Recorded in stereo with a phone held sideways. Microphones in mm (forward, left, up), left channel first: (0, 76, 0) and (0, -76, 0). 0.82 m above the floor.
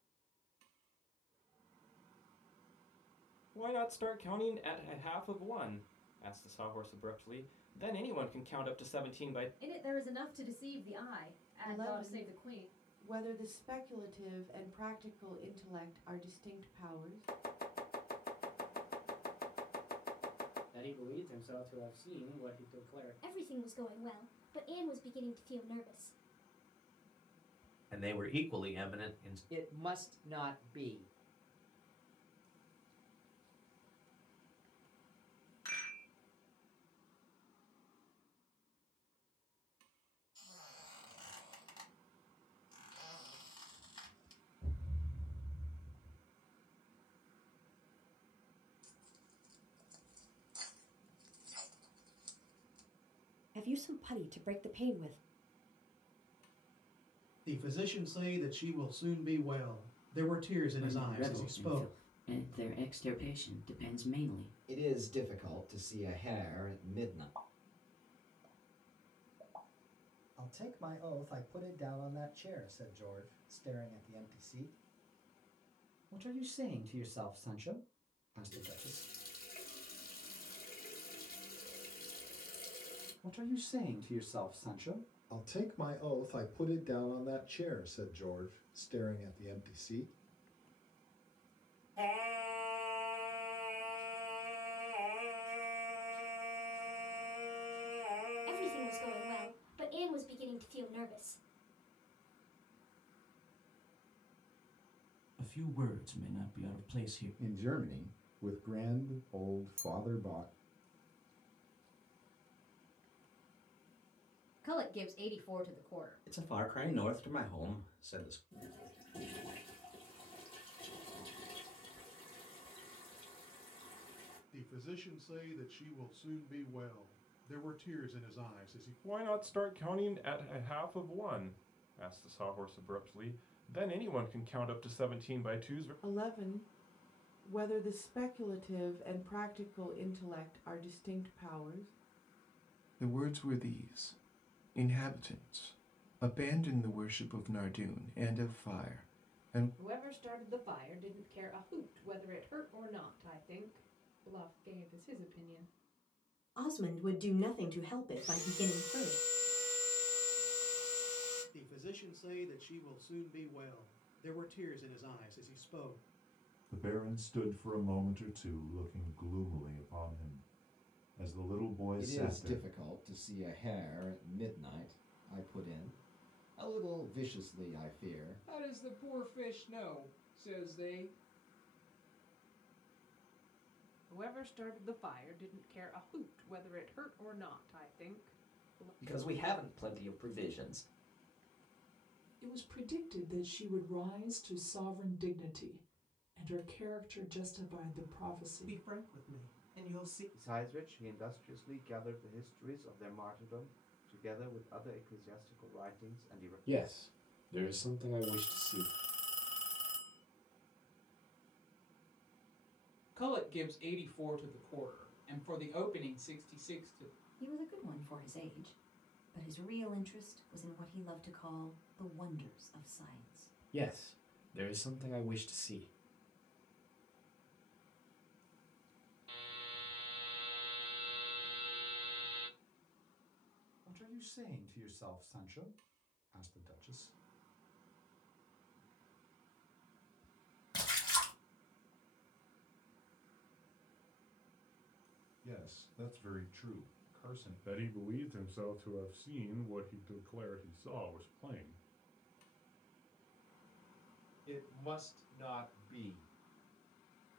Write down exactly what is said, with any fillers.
Why not start counting at a half of one? Asked the Sawhorse abruptly. Then anyone can count up to seventeen by... In it there is enough to deceive the eye, and God save the Queen. Whether the speculative and practical intellect are distinct powers. That he believed himself to have seen what he declared. Everything was going well, but Anne was beginning to feel nervous. And they were equally eminent in... It must not be. Have you some putty to break the pain with? The physicians say that she will soon be well. There were tears in his eyes as he spoke. And their extirpation depends mainly. It is difficult to see a hair at midnight. I'll take my oath I put it down on that chair, said George, staring at the empty seat. What are you saying to yourself, Sancho? Asked the Duchess. What are you saying to yourself, Sancho? I'll take my oath I put it down on that chair, said George, staring at the empty seat. Everything was going well, but Anne was beginning to feel nervous. A few words may not be out of place here. In Germany, with grand old Father Bach. Cullet gives eighty-four to the quarter. It's a far cry north to my home, said the school. The physicians say that she will soon be well. There were tears in his eyes as he... Why not start counting at a half of one? Asked the Sawhorse abruptly. Then anyone can count up to seventeen by twos. Eleven. Whether the speculative and practical intellect are distinct powers. The words were these. Inhabitants, abandon the worship of Nardoun and of fire, and... Whoever started the fire didn't care a hoot whether it hurt or not, I think. Bluff gave us his opinion. Osmond would do nothing to help it by beginning first. The physicians say that she will soon be well. There were tears in his eyes as he spoke. The Baron stood for a moment or two looking gloomily upon him. As the little boy it sat is there. Difficult to see a hare at midnight, I put in. A little viciously, I fear. How does the poor fish know, says they. Whoever started the fire didn't care a hoot whether it hurt or not, I think. Because we haven't plenty of provisions. It was predicted that she would rise to sovereign dignity, and her character justified the prophecy. Be frank with me. And you'll see. Besides which, he industriously gathered the histories of their martyrdom, together with other ecclesiastical writings, and he... Yes, there is something I wish to see. Cullet gives eighty-four to the quarter, and for the opening, sixty-six to... He was a good one for his age, but his real interest was in what he loved to call the wonders of science. Yes, there is something I wish to see. What are you saying to yourself, Sancho? Asked the Duchess. Yes, that's very true. Carson. That he believed himself to have seen what he declared he saw was plain. It must not be.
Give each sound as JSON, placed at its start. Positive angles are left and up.
{"t": 3.5, "sound": "a man speaking", "side_deg": 50, "distance_m": 0.7}
{"t": 9.6, "sound": "a woman speaking", "side_deg": -25, "distance_m": 1.7}
{"t": 11.7, "sound": "a woman speaking", "side_deg": -30, "distance_m": 0.8}
{"t": 17.3, "sound": "chopping", "side_deg": 80, "distance_m": 0.6}
{"t": 20.7, "sound": "a man speaking", "side_deg": 30, "distance_m": 1.1}
{"t": 23.2, "sound": "a woman speaking", "side_deg": 30, "distance_m": 0.9}
{"t": 27.9, "sound": "a man speaking", "side_deg": 0, "distance_m": 1.2}
{"t": 29.5, "sound": "a woman speaking", "side_deg": -35, "distance_m": 0.5}
{"t": 35.6, "sound": "a rattle", "side_deg": 20, "distance_m": 1.1}
{"t": 40.4, "sound": "a squeak", "side_deg": 30, "distance_m": 1.0}
{"t": 44.6, "sound": "a thud", "side_deg": -70, "distance_m": 1.1}
{"t": 48.8, "sound": "tearing paper", "side_deg": -30, "distance_m": 0.7}
{"t": 53.5, "sound": "a woman speaking", "side_deg": -55, "distance_m": 0.5}
{"t": 57.5, "sound": "a man speaking", "side_deg": -35, "distance_m": 1.2}
{"t": 60.8, "sound": "a man speaking", "side_deg": 60, "distance_m": 0.7}
{"t": 64.7, "sound": "a man speaking", "side_deg": -50, "distance_m": 1.5}
{"t": 67.3, "sound": "a pop", "side_deg": -30, "distance_m": 0.6}
{"t": 70.4, "sound": "a man speaking", "side_deg": -20, "distance_m": 1.1}
{"t": 76.1, "sound": "a man speaking", "side_deg": -45, "distance_m": 0.7}
{"t": 78.4, "sound": "a running tap", "side_deg": 85, "distance_m": 0.7}
{"t": 83.2, "sound": "a man speaking", "side_deg": -35, "distance_m": 1.1}
{"t": 85.3, "sound": "a man speaking", "side_deg": 55, "distance_m": 1.1}
{"t": 92.0, "sound": "singing", "side_deg": -25, "distance_m": 1.6}
{"t": 98.5, "sound": "a woman speaking", "side_deg": -45, "distance_m": 1.9}
{"t": 105.4, "sound": "a man speaking", "side_deg": -5, "distance_m": 1.4}
{"t": 107.4, "sound": "a man speaking", "side_deg": -20, "distance_m": 0.5}
{"t": 109.8, "sound": "a clink", "side_deg": -70, "distance_m": 1.0}
{"t": 114.6, "sound": "a woman speaking", "side_deg": 20, "distance_m": 0.7}
{"t": 116.3, "sound": "a man speaking", "side_deg": 50, "distance_m": 0.9}
{"t": 118.5, "sound": "a toilet flushing", "side_deg": 35, "distance_m": 1.2}
{"t": 124.5, "sound": "a man speaking", "side_deg": 5, "distance_m": 0.6}
{"t": 129.0, "sound": "a man speaking", "side_deg": -10, "distance_m": 0.6}
{"t": 136.0, "sound": "a woman speaking", "side_deg": 15, "distance_m": 0.6}
{"t": 143.0, "sound": "a man speaking", "side_deg": 15, "distance_m": 0.5}
{"t": 149.8, "sound": "a woman speaking", "side_deg": -55, "distance_m": 0.8}
{"t": 156.6, "sound": "a woman speaking", "side_deg": 30, "distance_m": 1.0}
{"t": 158.2, "sound": "sawing", "side_deg": -50, "distance_m": 1.3}
{"t": 161.5, "sound": "a man speaking", "side_deg": 60, "distance_m": 0.7}
{"t": 166.7, "sound": "a man speaking", "side_deg": -10, "distance_m": 1.5}
{"t": 172.0, "sound": "a man speaking", "side_deg": -35, "distance_m": 1.0}
{"t": 178.5, "sound": "a woman speaking", "side_deg": 40, "distance_m": 0.6}
{"t": 184.1, "sound": "a woman speaking", "side_deg": 5, "distance_m": 0.8}
{"t": 189.0, "sound": "a man speaking", "side_deg": 20, "distance_m": 0.9}
{"t": 192.4, "sound": "a woman speaking", "side_deg": -35, "distance_m": 1.7}
{"t": 198.7, "sound": "a woman speaking", "side_deg": -40, "distance_m": 2.0}
{"t": 200.3, "sound": "a man speaking", "side_deg": -5, "distance_m": 0.9}
{"t": 206.7, "sound": "a man speaking", "side_deg": -35, "distance_m": 1.2}
{"t": 208.2, "sound": "a phone ringing", "side_deg": -50, "distance_m": 0.7}
{"t": 213.2, "sound": "a woman speaking", "side_deg": 45, "distance_m": 1.3}
{"t": 217.4, "sound": "a woman speaking", "side_deg": 35, "distance_m": 1.3}
{"t": 223.7, "sound": "a man speaking", "side_deg": 15, "distance_m": 0.7}
{"t": 229.3, "sound": "a buzzer", "side_deg": -40, "distance_m": 1.5}
{"t": 233.8, "sound": "a man speaking", "side_deg": -15, "distance_m": 1.1}
{"t": 240.7, "sound": "a splash", "side_deg": 30, "distance_m": 0.8}
{"t": 245.4, "sound": "a man speaking", "side_deg": -15, "distance_m": 1.0}
{"t": 247.7, "sound": "a man speaking", "side_deg": -10, "distance_m": 0.5}
{"t": 254.5, "sound": "a woman speaking", "side_deg": 45, "distance_m": 1.2}